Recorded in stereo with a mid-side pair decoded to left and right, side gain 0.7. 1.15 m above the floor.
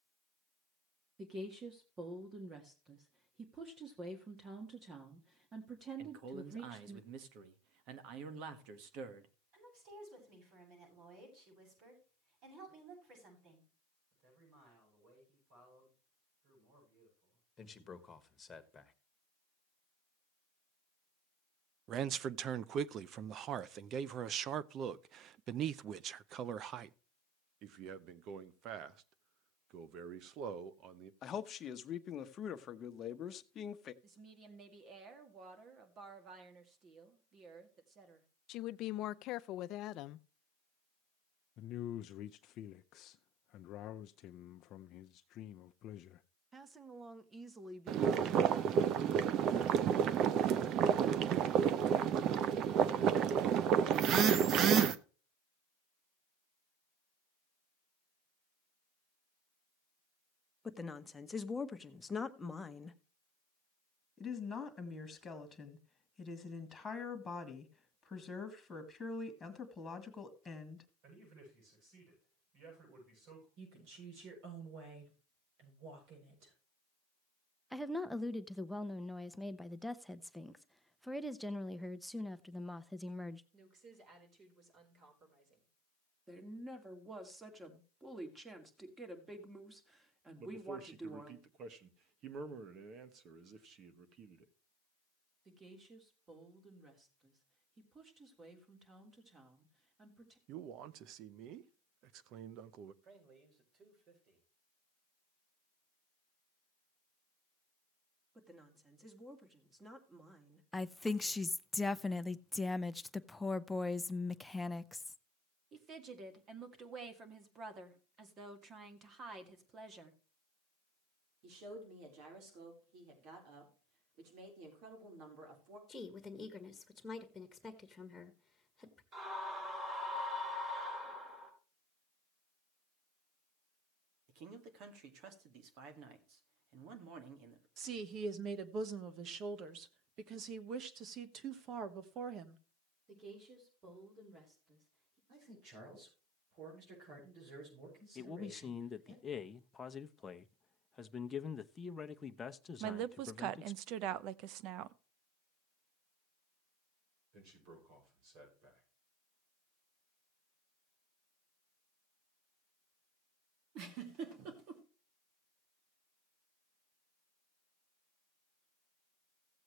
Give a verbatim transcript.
Sagacious, bold, and restless, he pushed his way from town to town, and pretended and Colin's to have reached eyes with mystery and iron laughter stirred. "Come upstairs with me for a minute, Lloyd," she whispered, "and help me look for something." With every mile, the way he followed grew more beautiful. Then she broke off and sat back. Ransford turned quickly from the hearth and gave her a sharp look, beneath which her color heightened. "If you have been going fast, go very slow on the..." "I hope she is reaping the fruit of her good labors, being fit." "This medium may be air, water, a bar of iron or steel, the earth, et cetera" She would be more careful with Adam. The news reached Felix and roused him from his dream of pleasure. Passing along easily beyond... What the nonsense is Warburton's, not mine. It is not a mere skeleton. It is an entire body, preserved for a purely anthropological end. And even if he succeeded, the effort would be so... You can choose your own way and walk in it. I have not alluded to the well-known noise made by the Death's Head Sphinx, for it is generally heard soon after the moth has emerged. Nooks's attitude was uncompromising. There never was such a bully chance to get a big moose, and but we want to do Before she could repeat our... the question, he murmured an answer as if she had repeated it. Sagacious, bold, and restless, he pushed his way from town to town, and pretended... "You want to see me?" exclaimed Uncle... "Train leaves at two fifty. What the nonsense is Warburton's, not mine. I think she's definitely damaged the poor boy's mechanics." He fidgeted and looked away from his brother, as though trying to hide his pleasure. He showed me a gyroscope he had got up, which made the incredible number of four... She, with an eagerness which might have been expected from her, had... The king of the country trusted these five knights, and one morning in the... See, he has made a bosom of his shoulders, because he wished to see too far before him. Sagacious, bold, and restless. I think, Charles, poor Mister Carton deserves more consideration. It will be seen that the A, positive plate, has been given the theoretically best design. My lip was cut and stood out like a snout. Then she broke off and sat back.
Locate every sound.
1.2 s a woman speaking: 35° right, 1.6 m
6.0 s a man speaking: 65° right, 1.5 m
9.5 s a woman speaking: 65° right, 8 m
14.1 s a man speaking: 70° right, 9 m
17.6 s a man speaking: 20° left, 1.5 m
21.9 s a man speaking: 50° right, 0.6 m
27.6 s a man speaking: 55° right, 0.8 m
31.2 s a man speaking: 35° left, 1.0 m
34.0 s a woman speaking: 45° right, 2.5 m
38.5 s a woman speaking: 55° left, 0.5 m
41.6 s a man speaking: 50° left, 0.5 m
46.5 s a woman speaking: 25° right, 1.2 m
47.9 s boiling: 50° right, 0.6 m
53.9 s a phone buzzing: 45° right, 0.8 m
60.6 s a woman speaking: 15° left, 1.1 m
64.2 s a woman speaking: 15° left, 1.9 m
71.0 s a man speaking: 65° right, 8.5 m
73.6 s a woman speaking: 70° right, 7.5 m
77.7 s a woman speaking: straight ahead, 0.7 m
83.5 s a woman speaking: 45° right, 4.5 m
86.3 s a woman speaking: 20° right, 2.5 m
90.4 s a man speaking: 50° right, 1.5 m
95.5 s a woman speaking: 35° right, 3.5 m
100.5 s a man speaking: 60° right, 0.8 m
103.0 s a man speaking: 50° right, 5 m
108.3 s a woman speaking: 25° right, 2.5 m
110.7 s a woman speaking: 10° left, 0.7 m
115.7 s a woman speaking: 40° right, 2.0 m
121.4 s a woman speaking: 65° right, 4 m
125.9 s a woman speaking: 10° left, 1.7 m
129.1 s a scream: 35° right, 4 m
134.3 s a man speaking: 60° right, 2 m
137.8 s a woman speaking: 50° right, 1.2 m
143.1 s a woman speaking: 45° right, 5.5 m
145.3 s a man speaking: 65° right, 6 m
148.2 s a man speaking: 20° left, 0.8 m
152.8 s a woman speaking: 60° right, 0.6 m
157.3 s a man speaking: 70° right, 6 m
163.8 s a giggle: 60° right, 2.5 m